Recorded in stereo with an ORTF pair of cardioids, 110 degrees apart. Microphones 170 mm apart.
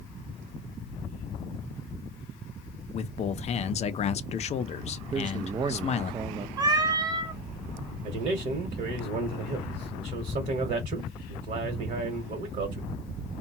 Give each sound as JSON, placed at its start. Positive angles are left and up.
{"t": 2.9, "sound": "a man speaking", "azimuth_deg": 40, "distance_m": 0.5}
{"t": 5.1, "sound": "a man speaking", "azimuth_deg": -25, "distance_m": 0.6}
{"t": 6.6, "sound": "a cat meowing", "azimuth_deg": -25, "distance_m": 0.8}
{"t": 8.0, "sound": "a man speaking", "azimuth_deg": -45, "distance_m": 1.2}